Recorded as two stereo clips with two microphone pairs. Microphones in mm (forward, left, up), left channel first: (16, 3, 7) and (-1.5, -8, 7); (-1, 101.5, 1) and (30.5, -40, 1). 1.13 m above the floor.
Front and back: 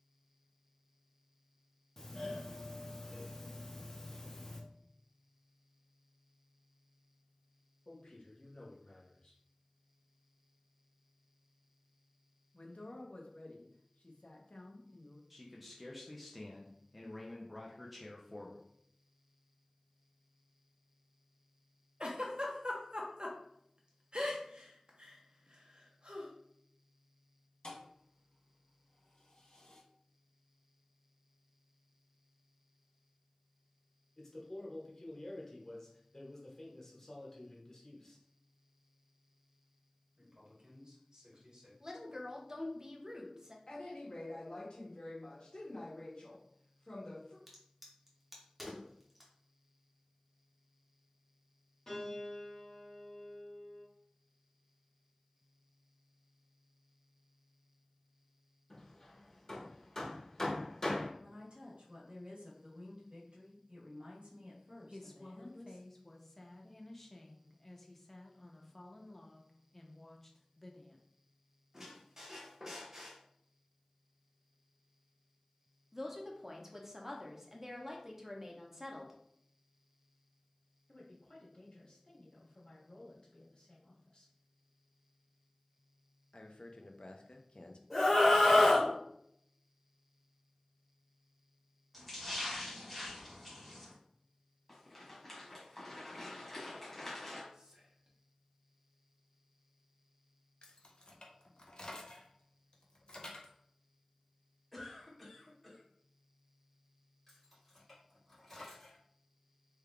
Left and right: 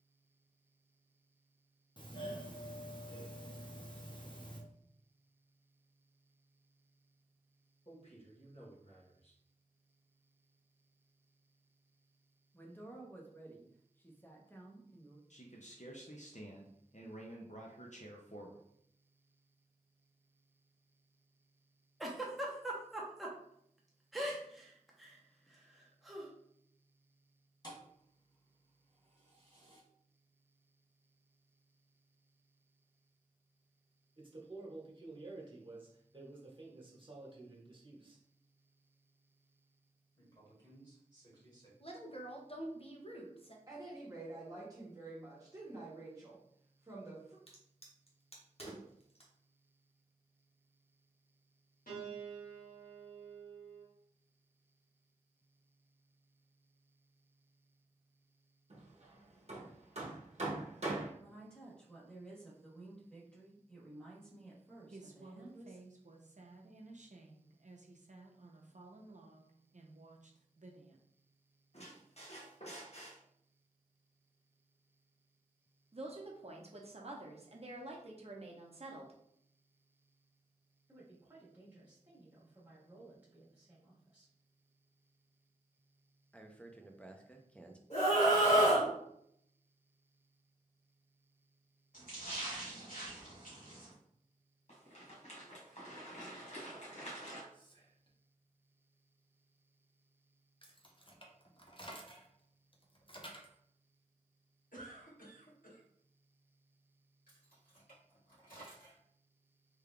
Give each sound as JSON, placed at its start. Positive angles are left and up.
{"t": 2.0, "sound": "a doorbell", "azimuth_deg": 90, "distance_m": 0.6}
{"t": 7.8, "sound": "a man speaking", "azimuth_deg": 60, "distance_m": 1.1}
{"t": 12.5, "sound": "a man speaking", "azimuth_deg": 30, "distance_m": 0.8}
{"t": 15.3, "sound": "a man speaking", "azimuth_deg": 125, "distance_m": 0.5}
{"t": 22.0, "sound": "a giggle", "azimuth_deg": -170, "distance_m": 0.6}
{"t": 27.6, "sound": "a thud", "azimuth_deg": 45, "distance_m": 2.0}
{"t": 34.2, "sound": "a man speaking", "azimuth_deg": -35, "distance_m": 1.0}
{"t": 40.2, "sound": "a man speaking", "azimuth_deg": 160, "distance_m": 1.6}
{"t": 41.8, "sound": "a woman speaking", "azimuth_deg": 150, "distance_m": 0.7}
{"t": 43.7, "sound": "a woman speaking", "azimuth_deg": -10, "distance_m": 1.0}
{"t": 47.5, "sound": "a crack", "azimuth_deg": 120, "distance_m": 0.8}
{"t": 51.9, "sound": "a piano", "azimuth_deg": 95, "distance_m": 1.5}
{"t": 58.7, "sound": "hammering", "azimuth_deg": -35, "distance_m": 0.8}
{"t": 61.2, "sound": "a woman speaking", "azimuth_deg": -175, "distance_m": 1.3}
{"t": 64.9, "sound": "a woman speaking", "azimuth_deg": -50, "distance_m": 0.6}
{"t": 71.7, "sound": "a squeak", "azimuth_deg": 140, "distance_m": 0.8}
{"t": 75.9, "sound": "a woman speaking", "azimuth_deg": -90, "distance_m": 0.7}
{"t": 80.9, "sound": "a woman speaking", "azimuth_deg": 5, "distance_m": 1.4}
{"t": 86.3, "sound": "a man speaking", "azimuth_deg": 30, "distance_m": 0.5}
{"t": 87.9, "sound": "a scream", "azimuth_deg": 130, "distance_m": 1.7}
{"t": 91.9, "sound": "a splash", "azimuth_deg": 115, "distance_m": 1.7}
{"t": 94.7, "sound": "a rattle", "azimuth_deg": 105, "distance_m": 1.4}
{"t": 97.5, "sound": "whispering", "azimuth_deg": 155, "distance_m": 0.9}
{"t": 100.6, "sound": "keys jangling", "azimuth_deg": 60, "distance_m": 0.6}
{"t": 104.7, "sound": "a cough", "azimuth_deg": 110, "distance_m": 1.2}
{"t": 107.3, "sound": "keys jangling", "azimuth_deg": 110, "distance_m": 1.9}